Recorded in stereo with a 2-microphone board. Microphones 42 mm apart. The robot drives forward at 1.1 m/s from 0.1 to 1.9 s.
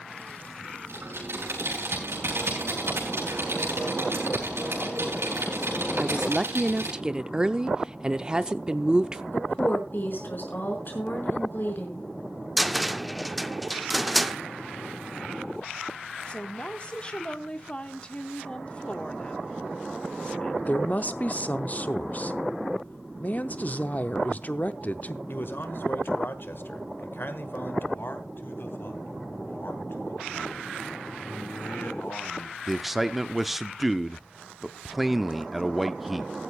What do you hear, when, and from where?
0.9 s typing on a keyboard: 80° right, 7.5 m
6.0 s a woman speaking: 15° right (ahead or behind), 0.8 m
9.3 s a woman speaking: 55° left (ahead or behind), 5.5 m
12.6 s a cupboard door: centre (ahead or behind), 0.5 m
16.3 s a woman speaking: 30° left (ahead or behind), 1.4 m
20.6 s a woman speaking: 40° left (ahead or behind), 0.8 m
25.3 s a man speaking: 60° left (ahead or behind), 1.7 m
27.9 s a man speaking: 60° left (ahead or behind), 3 m
32.7 s a man speaking: centre (ahead or behind), 0.8 m